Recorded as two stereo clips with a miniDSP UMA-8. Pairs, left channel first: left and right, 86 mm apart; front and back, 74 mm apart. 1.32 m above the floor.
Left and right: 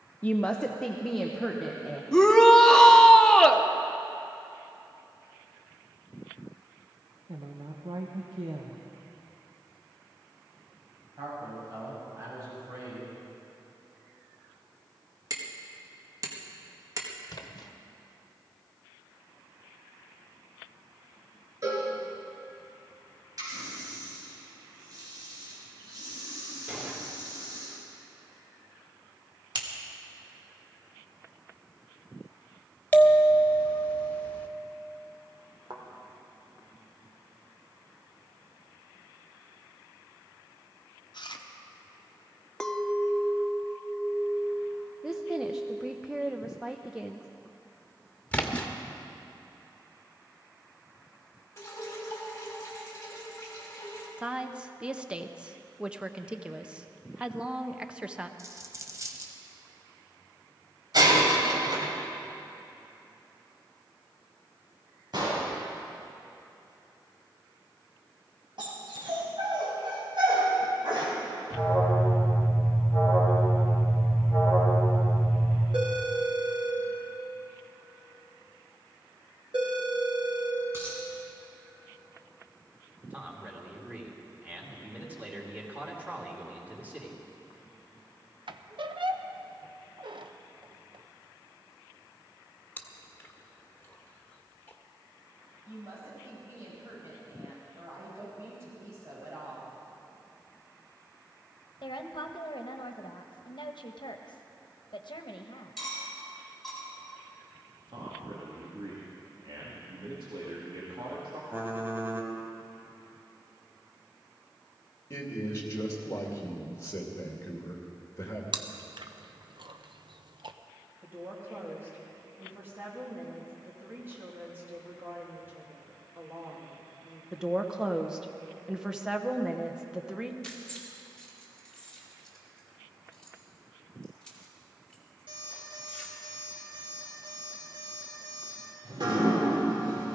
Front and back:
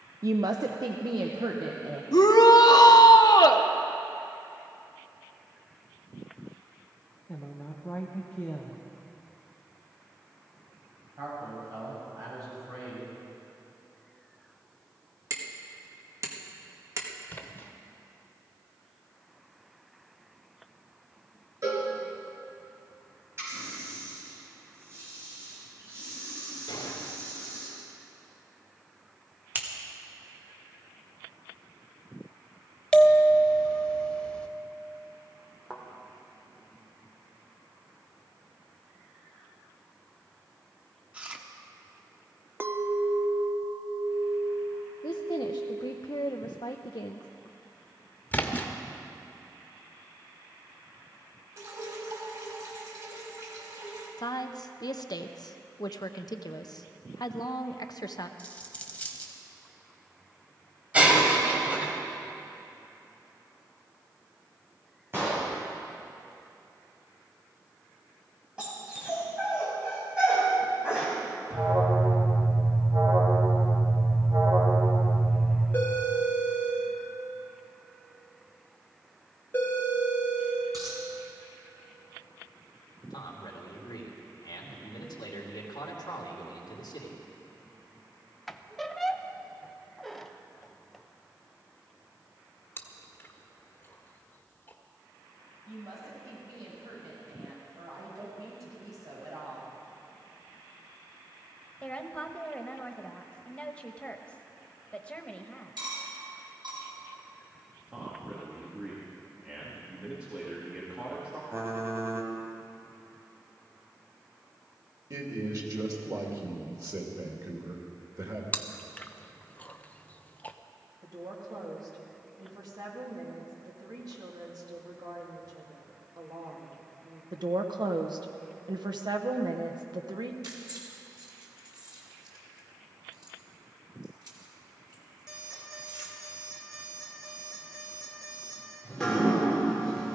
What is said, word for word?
You mustn't think me impertinent, eh? Am I not right, Mikaela? Our protocol. I was afraid. This finished, the brief period of respite begins. Besides, the estates, which were contiguous, had long exercised. Tom readily agreed, and a few minutes later he had caught a trolley going into the city. You mustn't think me impertinent, Aunt, for I don't mean to be so at all. They're unpopular and unorthodox, and no true Turks. But Germany has. Tom readily agreed, and a few minutes later he had caught a trolley. It is just like you, said Vancouver, to have... The door closed, and for several minutes the three children stood regarding each other, alarmed. The door closed, and for several minutes the three...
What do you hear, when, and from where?
0.2 s a woman speaking: 155° left, 0.5 m; by 2.0 s straight behind, 1.5 m
2.1 s a shout: 10° left, 1.0 m
7.3 s a woman speaking: 70° right, 1.0 m
11.2 s a man speaking: 140° right, 6.5 m
15.3 s hammering: 135° right, 1.7 m
17.3 s a splash: 55° left, 0.9 m
21.6 s a cowbell: 135° right, 4 m
23.4 s a running tap: 130° right, 6 m
26.7 s a gunshot: 20° right, 2 m
29.6 s scissors: 115° right, 1.6 m
32.9 s a bell: 65° left, 1.1 m
35.7 s a thud: 105° right, 2 m
41.1 s chewing: 110° left, 0.9 m
42.6 s a clink: 165° left, 0.6 m
45.0 s a woman speaking: 10° right, 0.5 m
48.3 s a splash: 40° left, 1.0 m
51.6 s dripping: 145° left, 3 m
54.2 s a woman speaking: 15° right, 0.7 m
58.4 s a dropped coin: 65° right, 1.5 m
60.9 s breaking glass: 110° right, 2 m
65.1 s an explosion: 125° right, 7 m
68.6 s a dog barking: 105° right, 4 m
71.5 s an alarm: 175° right, 4 m
75.7 s a phone ringing: 65° right, 2.0 m
80.7 s a dropped coin: 150° right, 4.5 m
83.1 s a man speaking: 20° right, 2.5 m
88.5 s a squeak: 90° right, 0.7 m
92.8 s chewing: 40° left, 1.1 m
95.7 s a woman speaking: 145° right, 6.5 m
101.8 s a woman speaking: 75° left, 1.0 m
105.8 s cutlery clinking: straight behind, 5 m
107.9 s a man speaking: 110° right, 2 m
111.5 s typing on a keyboard: 145° right, 1.6 m
115.1 s a man speaking: 145° left, 2.5 m
118.5 s chewing: 70° right, 0.6 m
121.0 s a woman speaking: 155° right, 2.5 m
127.3 s a woman speaking: 170° right, 1.1 m
130.4 s keys jangling: 170° left, 2.5 m
135.3 s an alarm clock: 100° right, 3.5 m
138.8 s dripping: 85° right, 5 m